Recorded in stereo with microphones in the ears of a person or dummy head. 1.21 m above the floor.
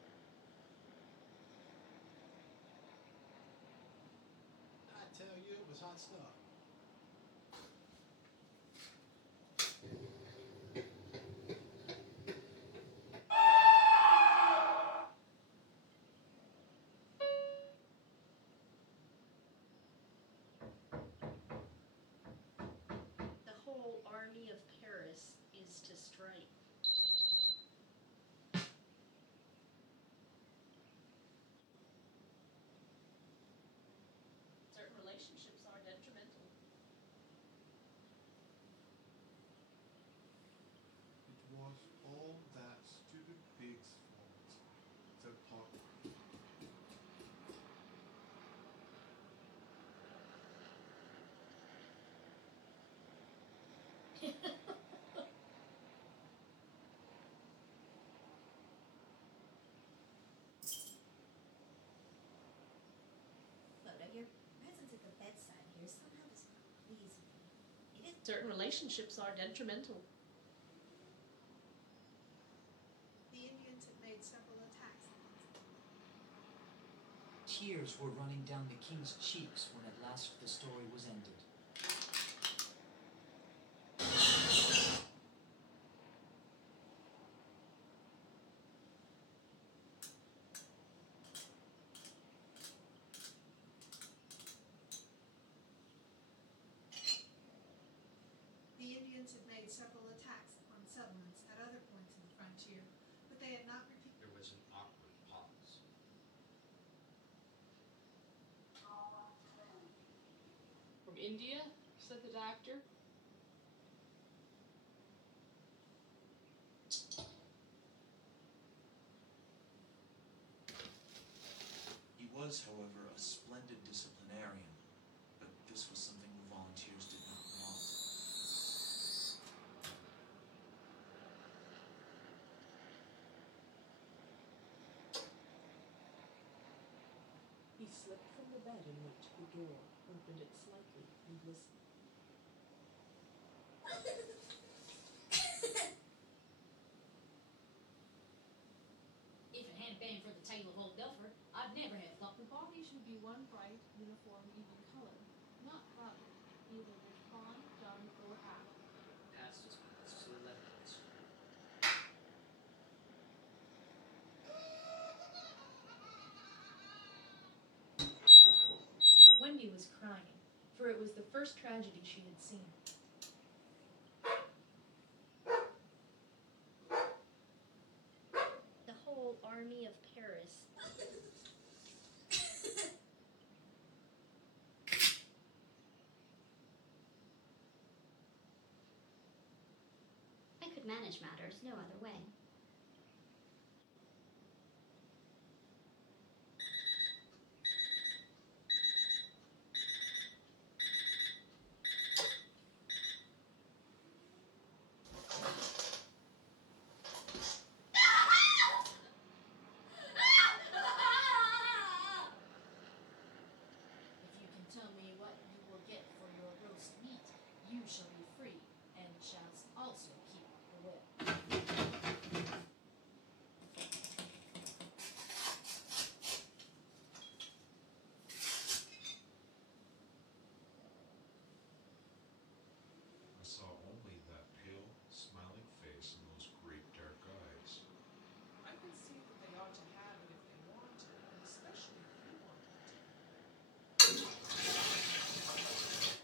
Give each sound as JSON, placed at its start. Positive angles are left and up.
{"t": 4.9, "sound": "a man speaking", "side_deg": 60, "distance_m": 1.3}
{"t": 7.5, "sound": "crumpling", "side_deg": 25, "distance_m": 2.0}
{"t": 9.8, "sound": "running footsteps", "side_deg": -30, "distance_m": 1.4}
{"t": 13.3, "sound": "a scream", "side_deg": 70, "distance_m": 1.8}
{"t": 17.2, "sound": "a piano", "side_deg": 50, "distance_m": 1.4}
{"t": 20.6, "sound": "hammering", "side_deg": -65, "distance_m": 1.9}
{"t": 23.5, "sound": "a woman speaking", "side_deg": 5, "distance_m": 1.0}
{"t": 26.8, "sound": "an alarm", "side_deg": -5, "distance_m": 0.9}
{"t": 28.5, "sound": "a snare drum", "side_deg": -5, "distance_m": 0.9}
{"t": 34.7, "sound": "a woman speaking", "side_deg": 30, "distance_m": 1.7}
{"t": 41.3, "sound": "a man speaking", "side_deg": -65, "distance_m": 0.7}
{"t": 45.7, "sound": "running footsteps", "side_deg": -20, "distance_m": 1.3}
{"t": 54.1, "sound": "a giggle", "side_deg": -25, "distance_m": 1.0}
{"t": 60.6, "sound": "a dropped coin", "side_deg": -50, "distance_m": 1.9}
{"t": 63.8, "sound": "a woman speaking", "side_deg": -45, "distance_m": 0.9}
{"t": 68.2, "sound": "a woman speaking", "side_deg": -45, "distance_m": 0.8}
{"t": 73.3, "sound": "a woman speaking", "side_deg": 60, "distance_m": 0.8}
{"t": 75.5, "sound": "chopping", "side_deg": -30, "distance_m": 1.0}
{"t": 77.5, "sound": "a man speaking", "side_deg": -30, "distance_m": 0.9}
{"t": 81.8, "sound": "crushing", "side_deg": 65, "distance_m": 0.6}
{"t": 84.0, "sound": "a bird", "side_deg": 85, "distance_m": 1.0}
{"t": 90.0, "sound": "cutlery clinking", "side_deg": 40, "distance_m": 0.6}
{"t": 96.9, "sound": "a clink", "side_deg": -10, "distance_m": 1.1}
{"t": 98.8, "sound": "a woman speaking", "side_deg": 30, "distance_m": 2.0}
{"t": 104.2, "sound": "a man speaking", "side_deg": 60, "distance_m": 2.0}
{"t": 108.7, "sound": "a sliding door", "side_deg": 35, "distance_m": 2.0}
{"t": 111.1, "sound": "a woman speaking", "side_deg": -30, "distance_m": 1.2}
{"t": 116.9, "sound": "a gunshot", "side_deg": -25, "distance_m": 0.6}
{"t": 120.7, "sound": "crumpling", "side_deg": -50, "distance_m": 0.6}
{"t": 122.2, "sound": "a man speaking", "side_deg": -65, "distance_m": 1.3}
{"t": 127.0, "sound": "a chime", "side_deg": 45, "distance_m": 1.2}
{"t": 129.4, "sound": "a microwave", "side_deg": -60, "distance_m": 0.6}
{"t": 135.1, "sound": "a splash", "side_deg": 10, "distance_m": 0.7}
{"t": 137.8, "sound": "a woman speaking", "side_deg": -25, "distance_m": 1.3}
{"t": 143.8, "sound": "a cough", "side_deg": 15, "distance_m": 1.2}
{"t": 149.5, "sound": "a woman speaking", "side_deg": 50, "distance_m": 1.9}
{"t": 152.4, "sound": "a woman speaking", "side_deg": -80, "distance_m": 1.2}
{"t": 159.0, "sound": "a man speaking", "side_deg": 45, "distance_m": 1.3}
{"t": 161.8, "sound": "a clap", "side_deg": -25, "distance_m": 1.6}
{"t": 164.4, "sound": "laughter", "side_deg": -50, "distance_m": 1.0}
{"t": 168.0, "sound": "a fire alarm", "side_deg": 25, "distance_m": 1.7}
{"t": 169.4, "sound": "a woman speaking", "side_deg": -45, "distance_m": 1.6}
{"t": 172.9, "sound": "a buzzer", "side_deg": -45, "distance_m": 1.8}
{"t": 174.2, "sound": "a dog barking", "side_deg": 10, "distance_m": 1.5}
{"t": 178.9, "sound": "a woman speaking", "side_deg": -45, "distance_m": 0.5}
{"t": 180.8, "sound": "a cough", "side_deg": -55, "distance_m": 1.2}
{"t": 184.9, "sound": "chopping", "side_deg": -15, "distance_m": 0.6}
{"t": 190.6, "sound": "a woman speaking", "side_deg": -5, "distance_m": 0.9}
{"t": 196.6, "sound": "an alarm clock", "side_deg": 20, "distance_m": 1.2}
{"t": 202.2, "sound": "a splash", "side_deg": -85, "distance_m": 1.4}
{"t": 205.1, "sound": "a squeak", "side_deg": -80, "distance_m": 0.7}
{"t": 207.9, "sound": "a scream", "side_deg": 65, "distance_m": 1.0}
{"t": 214.2, "sound": "a woman speaking", "side_deg": 30, "distance_m": 0.8}
{"t": 221.2, "sound": "a rattle", "side_deg": 0, "distance_m": 0.7}
{"t": 223.6, "sound": "writing", "side_deg": 60, "distance_m": 0.7}
{"t": 225.0, "sound": "tearing paper", "side_deg": -25, "distance_m": 0.9}
{"t": 228.9, "sound": "a clink", "side_deg": 0, "distance_m": 1.1}
{"t": 233.3, "sound": "a man speaking", "side_deg": 65, "distance_m": 2.0}
{"t": 238.6, "sound": "a woman speaking", "side_deg": 35, "distance_m": 1.9}
{"t": 244.0, "sound": "a toilet flushing", "side_deg": 75, "distance_m": 0.9}